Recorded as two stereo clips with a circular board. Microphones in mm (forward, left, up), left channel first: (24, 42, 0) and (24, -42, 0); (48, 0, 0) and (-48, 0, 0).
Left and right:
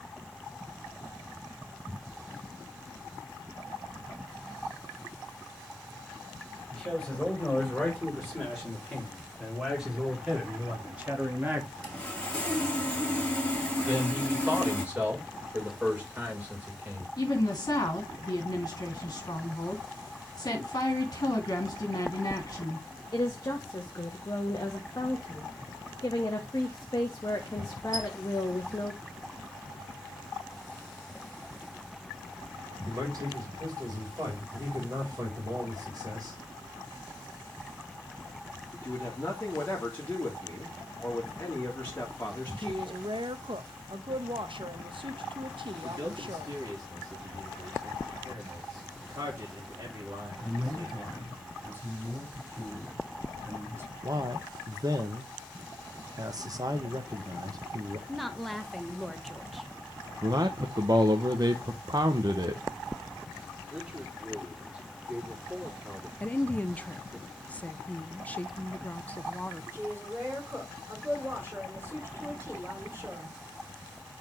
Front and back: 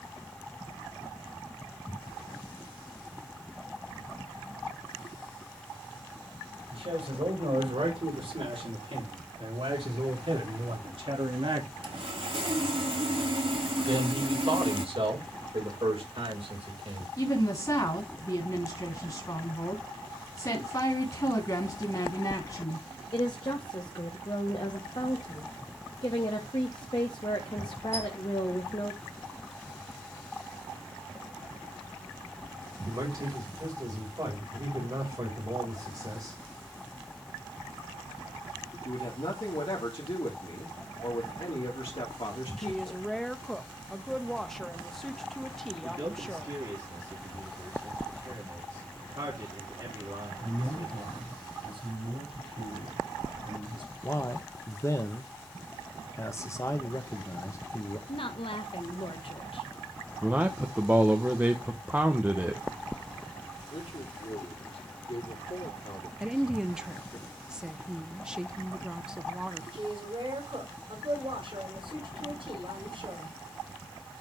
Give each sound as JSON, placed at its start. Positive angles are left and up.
{"t": 6.7, "sound": "a man speaking", "azimuth_deg": 175, "distance_m": 4.5}
{"t": 11.8, "sound": "sawing", "azimuth_deg": 160, "distance_m": 2.0}
{"t": 13.8, "sound": "a man speaking", "azimuth_deg": -165, "distance_m": 4.5}
{"t": 17.2, "sound": "a woman speaking", "azimuth_deg": 50, "distance_m": 2.5}
{"t": 23.1, "sound": "a woman speaking", "azimuth_deg": 40, "distance_m": 1.3}
{"t": 27.9, "sound": "a squeak", "azimuth_deg": -170, "distance_m": 6.0}
{"t": 32.9, "sound": "a man speaking", "azimuth_deg": -140, "distance_m": 3.5}
{"t": 38.8, "sound": "a man speaking", "azimuth_deg": 20, "distance_m": 3.0}
{"t": 42.6, "sound": "a woman speaking", "azimuth_deg": -85, "distance_m": 0.9}
{"t": 45.8, "sound": "a man speaking", "azimuth_deg": -140, "distance_m": 3.0}
{"t": 50.4, "sound": "a man speaking", "azimuth_deg": -150, "distance_m": 6.5}
{"t": 54.0, "sound": "a man speaking", "azimuth_deg": -55, "distance_m": 1.3}
{"t": 58.1, "sound": "a woman speaking", "azimuth_deg": 0, "distance_m": 1.2}
{"t": 60.2, "sound": "a man speaking", "azimuth_deg": -115, "distance_m": 0.8}
{"t": 63.7, "sound": "a man speaking", "azimuth_deg": -15, "distance_m": 3.0}
{"t": 66.2, "sound": "a woman speaking", "azimuth_deg": 115, "distance_m": 0.6}
{"t": 69.7, "sound": "a woman speaking", "azimuth_deg": -150, "distance_m": 6.5}